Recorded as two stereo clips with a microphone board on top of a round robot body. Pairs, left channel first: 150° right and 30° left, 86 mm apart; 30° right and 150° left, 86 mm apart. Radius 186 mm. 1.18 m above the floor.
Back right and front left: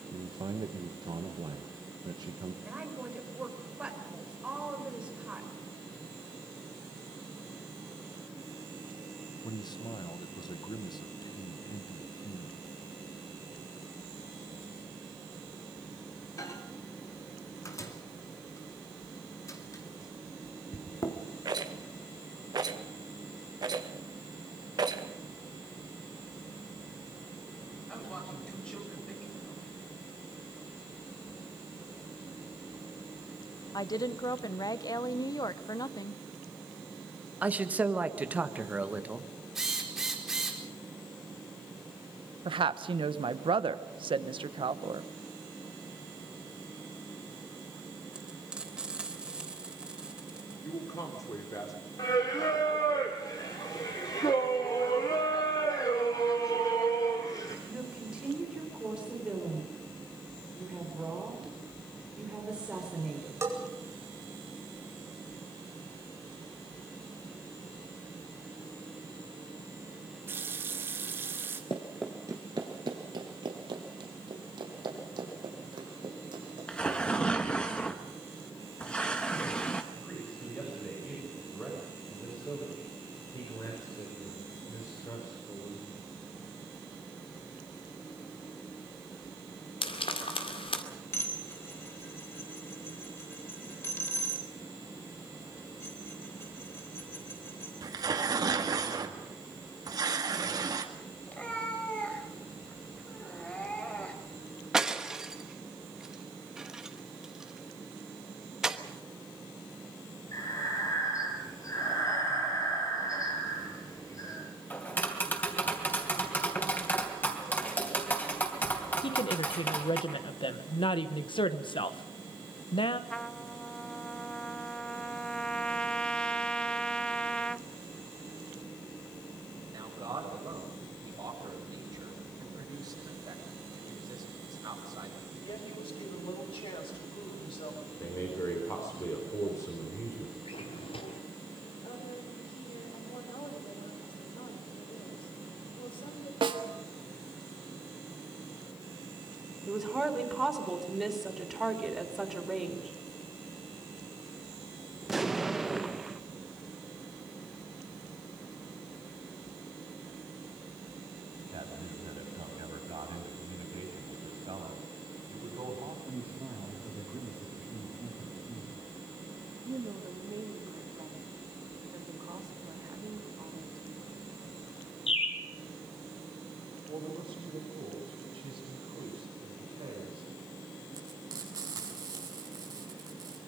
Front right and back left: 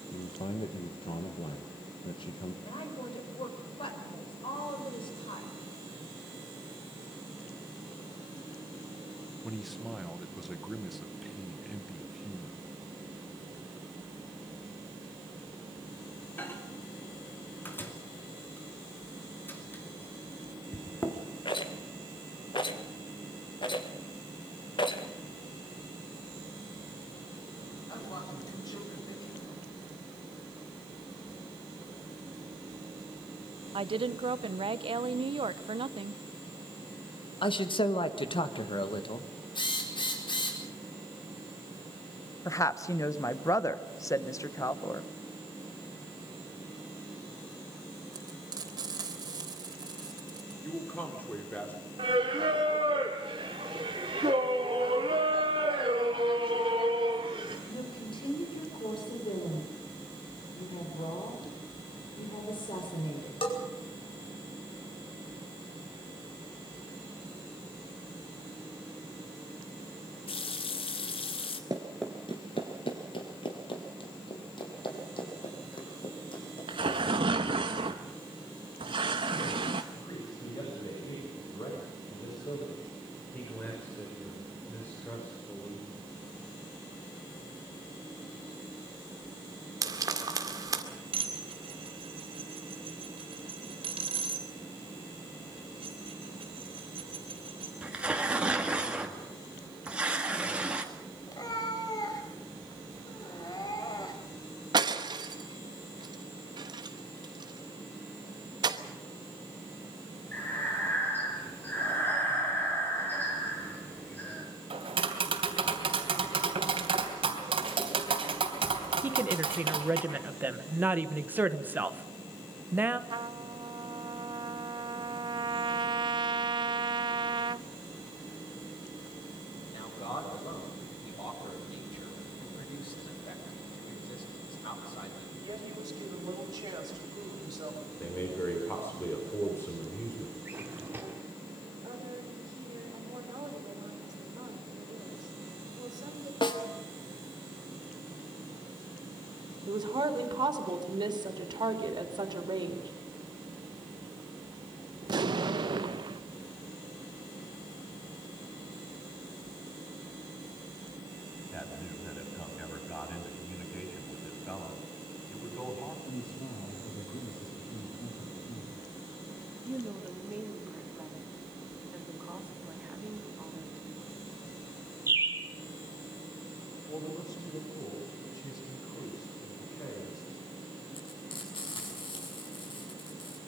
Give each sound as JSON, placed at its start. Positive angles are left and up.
{"t": 0.1, "sound": "a man speaking", "azimuth_deg": -10, "distance_m": 1.2}
{"t": 2.6, "sound": "a woman speaking", "azimuth_deg": -50, "distance_m": 4.5}
{"t": 9.4, "sound": "a man speaking", "azimuth_deg": -120, "distance_m": 1.5}
{"t": 16.4, "sound": "a microwave", "azimuth_deg": -95, "distance_m": 2.5}
{"t": 21.4, "sound": "a rattle", "azimuth_deg": -5, "distance_m": 2.0}
{"t": 27.9, "sound": "a man speaking", "azimuth_deg": -70, "distance_m": 8.0}
{"t": 33.7, "sound": "a woman speaking", "azimuth_deg": 165, "distance_m": 0.8}
{"t": 37.4, "sound": "a man speaking", "azimuth_deg": -45, "distance_m": 1.9}
{"t": 39.5, "sound": "a drill", "azimuth_deg": -55, "distance_m": 4.5}
{"t": 42.5, "sound": "a woman speaking", "azimuth_deg": 25, "distance_m": 1.4}
{"t": 48.1, "sound": "frying", "azimuth_deg": 110, "distance_m": 3.0}
{"t": 50.6, "sound": "a man speaking", "azimuth_deg": -100, "distance_m": 3.5}
{"t": 52.0, "sound": "singing", "azimuth_deg": 165, "distance_m": 0.8}
{"t": 57.7, "sound": "a woman speaking", "azimuth_deg": -50, "distance_m": 4.0}
{"t": 63.4, "sound": "a bell", "azimuth_deg": -30, "distance_m": 5.0}
{"t": 70.3, "sound": "a running tap", "azimuth_deg": -35, "distance_m": 1.2}
{"t": 71.7, "sound": "running footsteps", "azimuth_deg": -175, "distance_m": 1.2}
{"t": 76.7, "sound": "tearing paper", "azimuth_deg": 130, "distance_m": 0.6}
{"t": 79.9, "sound": "a man speaking", "azimuth_deg": -75, "distance_m": 7.5}
{"t": 83.3, "sound": "a man speaking", "azimuth_deg": -100, "distance_m": 6.5}
{"t": 89.8, "sound": "frying", "azimuth_deg": -160, "distance_m": 2.0}
{"t": 91.1, "sound": "dishes clattering", "azimuth_deg": 145, "distance_m": 3.5}
{"t": 97.8, "sound": "tearing paper", "azimuth_deg": 75, "distance_m": 2.0}
{"t": 101.3, "sound": "a cat meowing", "azimuth_deg": -75, "distance_m": 3.0}
{"t": 104.7, "sound": "breaking glass", "azimuth_deg": 115, "distance_m": 1.3}
{"t": 110.3, "sound": "breathing", "azimuth_deg": -100, "distance_m": 6.5}
{"t": 114.7, "sound": "tapping", "azimuth_deg": 140, "distance_m": 3.0}
{"t": 119.0, "sound": "a woman speaking", "azimuth_deg": -140, "distance_m": 1.5}
{"t": 123.1, "sound": "a trumpet", "azimuth_deg": 130, "distance_m": 0.7}
{"t": 129.7, "sound": "a man speaking", "azimuth_deg": -15, "distance_m": 8.5}
{"t": 135.4, "sound": "a woman speaking", "azimuth_deg": -165, "distance_m": 6.0}
{"t": 138.0, "sound": "a man speaking", "azimuth_deg": -95, "distance_m": 4.5}
{"t": 140.4, "sound": "a drawer", "azimuth_deg": -145, "distance_m": 1.3}
{"t": 141.8, "sound": "a woman speaking", "azimuth_deg": -165, "distance_m": 5.5}
{"t": 146.4, "sound": "a snare drum", "azimuth_deg": 5, "distance_m": 1.5}
{"t": 149.7, "sound": "a woman speaking", "azimuth_deg": 115, "distance_m": 3.0}
{"t": 155.0, "sound": "an explosion", "azimuth_deg": 115, "distance_m": 0.7}
{"t": 161.5, "sound": "a man speaking", "azimuth_deg": 45, "distance_m": 7.5}
{"t": 166.0, "sound": "a man speaking", "azimuth_deg": -40, "distance_m": 4.0}
{"t": 169.7, "sound": "a woman speaking", "azimuth_deg": 75, "distance_m": 2.5}
{"t": 175.1, "sound": "a bird", "azimuth_deg": -150, "distance_m": 2.0}
{"t": 176.9, "sound": "a man speaking", "azimuth_deg": 15, "distance_m": 6.5}
{"t": 180.9, "sound": "frying", "azimuth_deg": -15, "distance_m": 7.0}